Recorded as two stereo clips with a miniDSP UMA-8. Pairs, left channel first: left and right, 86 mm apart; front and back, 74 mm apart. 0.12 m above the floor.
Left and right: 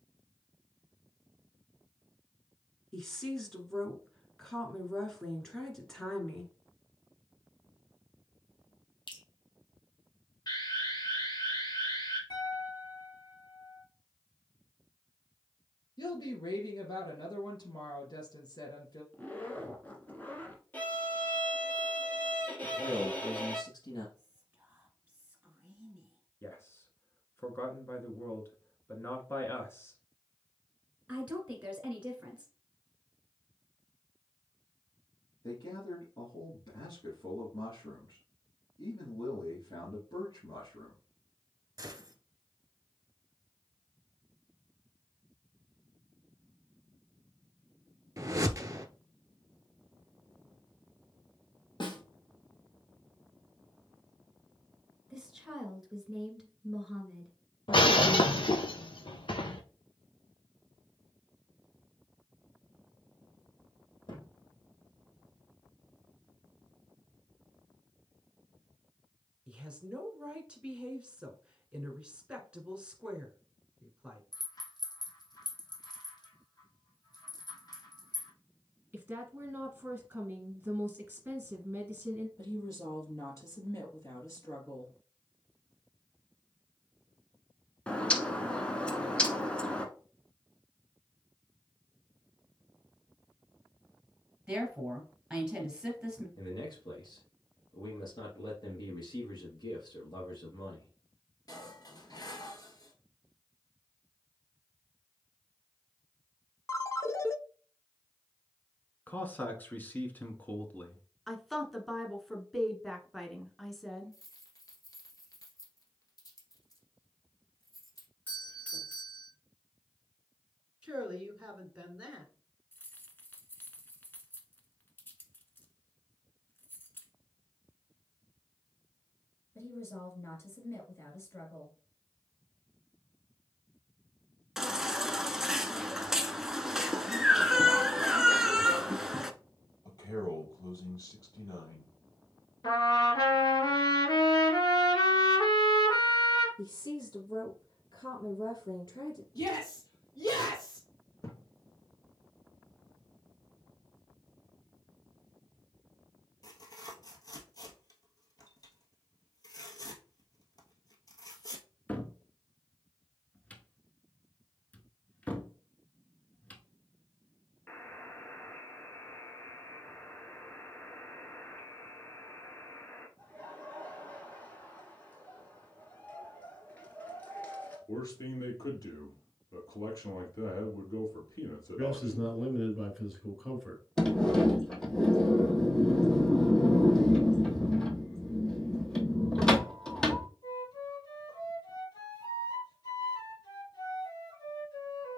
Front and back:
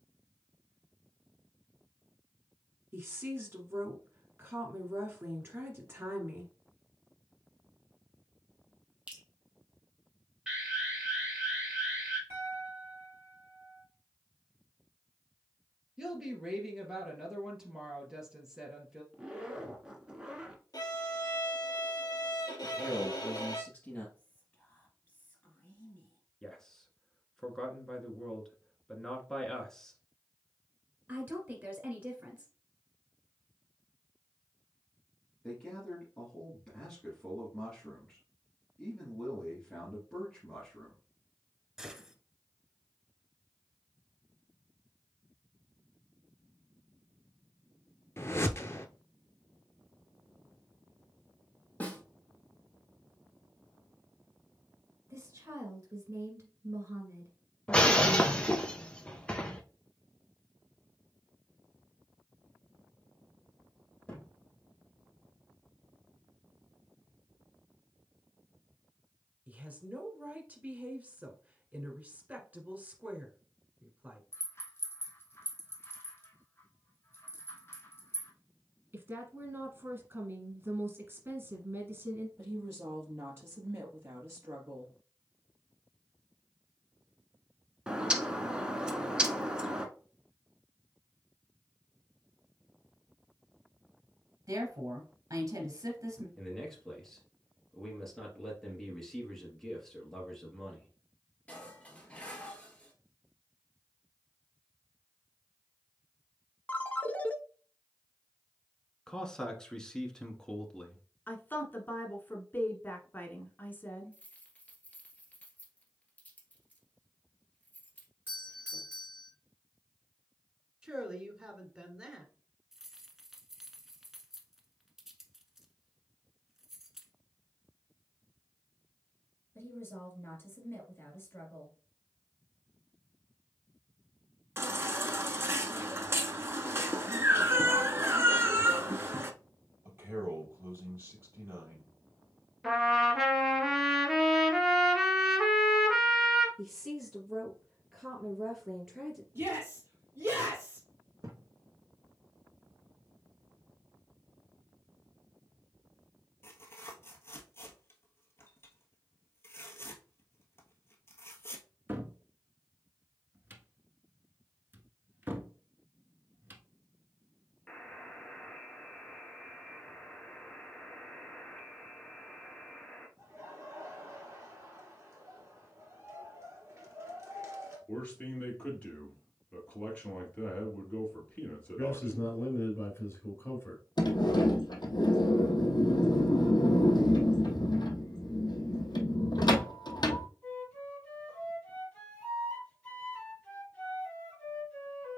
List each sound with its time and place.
2.9 s a woman speaking: 170° left, 1.3 m
9.1 s dripping: 105° left, 1.6 m
10.5 s an alarm: 100° left, 3.5 m
12.3 s a piano: 125° left, 3 m
16.0 s a woman speaking: 100° left, 2 m
19.1 s a zipper: 125° left, 1.3 m
20.7 s a violin: 20° left, 1.2 m
22.6 s a man speaking: 70° left, 3 m
24.2 s whispering: 40° right, 1.3 m
26.4 s a man speaking: 75° left, 1.4 m
31.1 s a woman speaking: 150° right, 1.2 m
35.4 s a man speaking: 80° left, 2.5 m
41.8 s a gunshot: 105° right, 0.9 m
48.2 s a whoosh: 45° right, 0.6 m
51.8 s a snare drum: 70° left, 1.6 m
55.1 s a woman speaking: 170° right, 1.9 m
57.7 s breaking glass: 75° left, 1.0 m
64.1 s a thud: 75° left, 3 m
69.5 s a woman speaking: 150° right, 1.3 m
74.3 s a rattle: 55° left, 1.3 m
78.9 s a woman speaking: 145° right, 1.8 m
82.4 s a woman speaking: 130° left, 2.5 m
87.9 s a bird: 135° left, 1.0 m
94.5 s a woman speaking: 170° right, 2.5 m
96.4 s a man speaking: 85° left, 2.5 m
101.5 s dishes clattering: 70° left, 1.5 m
106.7 s a ringtone: 55° left, 0.6 m
109.1 s a man speaking: 65° left, 1.1 m
111.3 s a woman speaking: 5° left, 1.1 m
114.1 s keys jangling: 65° left, 1.4 m
118.3 s a doorbell: 145° left, 2.5 m
120.8 s a man speaking: 135° right, 1.1 m
122.7 s keys jangling: 100° left, 0.9 m
129.6 s a woman speaking: 45° left, 2 m
134.6 s a baby crying: 170° right, 0.6 m
139.8 s a man speaking: 125° left, 4 m
142.6 s a trumpet: 95° left, 1.1 m
146.6 s a woman speaking: 95° left, 3 m
149.3 s a shout: 130° left, 3.5 m
151.2 s a thud: 140° left, 1.2 m
156.4 s tearing paper: 50° left, 1.2 m
161.9 s a cupboard door: 145° left, 0.7 m
167.7 s a buzzer: 55° left, 0.9 m
173.2 s laughter: 155° left, 2.5 m
177.9 s a man speaking: 70° left, 2 m
181.8 s a man speaking: 5° right, 1.7 m
184.0 s a sliding door: 10° left, 0.9 m
190.4 s a flute: 70° left, 3.5 m